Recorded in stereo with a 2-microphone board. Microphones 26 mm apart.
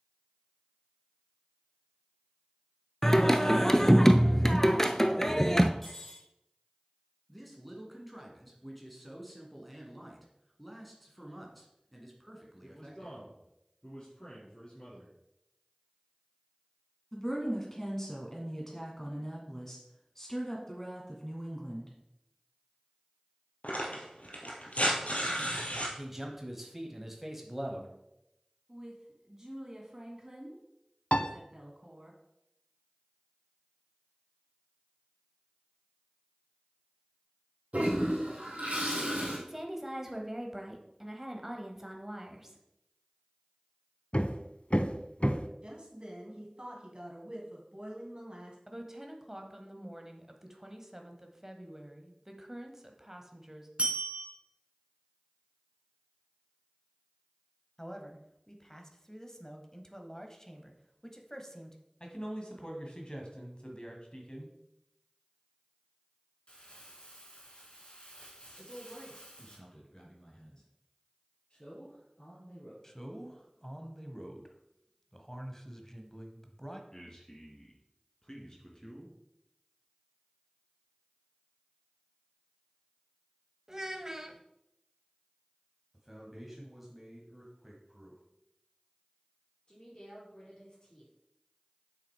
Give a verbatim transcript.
This little contrivance, which is so simple and light, lasts for months and is perfectly It was effective. Donald, who was praying for his mother. The burning of Canso and the attack on Annapolis stirred up the wrath of New England. He jumped to his feet and his face glowed. "With Julia Franklin?" said Belcour. Sandy's eyes were very bright, and I had an audience on wires. Just then he thought he got a whiff of boiling molasses. About ten o'clock on the morning of the twenty-seventh of February, the currents of passengers. However, we passed through the smoke into a large chamber, which at first seemed... "I can only support your suggestion," said the Archdeacon. "It's all right," he shouted, grabbing my hands. So on they rode. So on they rode, the harnesses jingling, the bright... "Is he pleased with you?" Mama. The foundation was made earthquake-proof. Jimmy Dale gritted his teeth.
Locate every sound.
3.0 s singing: 15° left (ahead or behind), 0.6 m
5.8 s cutlery clinking: 5° left (ahead or behind), 5 m
7.3 s a man speaking: centre (ahead or behind), 1.9 m
12.6 s a man speaking: 30° left (ahead or behind), 4 m
17.1 s a woman speaking: 15° left (ahead or behind), 2.0 m
23.6 s tearing paper: 80° left, 2 m
26.0 s a man speaking: 10° right (ahead or behind), 1.1 m
28.7 s a woman speaking: 25° right (ahead or behind), 2.5 m
31.1 s a piano: 55° left (ahead or behind), 0.6 m
37.7 s a toilet flushing: 85° right, 2.5 m
39.5 s a woman speaking: 15° right (ahead or behind), 1.0 m
44.1 s hammering: 60° left (ahead or behind), 0.6 m
45.6 s a woman speaking: 45° right (ahead or behind), 2 m
48.7 s a woman speaking: 20° right (ahead or behind), 1.0 m
53.8 s a bell: 60° right (ahead or behind), 2.5 m
57.8 s a man speaking: 20° left (ahead or behind), 1.0 m
62.0 s a man speaking: 40° left (ahead or behind), 1.8 m
66.5 s crumpling: 45° left (ahead or behind), 2.5 m
68.6 s a man speaking: 30° left (ahead or behind), 3.5 m
71.5 s a man speaking: 55° left (ahead or behind), 4 m
72.8 s a man speaking: 15° left (ahead or behind), 1.0 m
76.9 s a man speaking: 35° left (ahead or behind), 2.5 m
83.7 s a child speaking: 25° right (ahead or behind), 0.8 m
85.9 s a man speaking: 5° right (ahead or behind), 1.6 m
89.7 s a woman speaking: 35° left (ahead or behind), 5 m